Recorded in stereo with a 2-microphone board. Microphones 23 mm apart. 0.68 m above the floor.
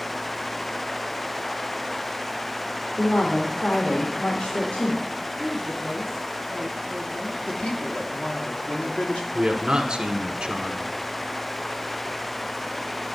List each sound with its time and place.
3.0 s a woman speaking: 70° left (ahead or behind), 1.7 m
5.4 s a woman speaking: 25° left (ahead or behind), 4.5 m
7.5 s a woman speaking: 55° left (ahead or behind), 1.5 m
9.3 s a man speaking: 40° right (ahead or behind), 1.5 m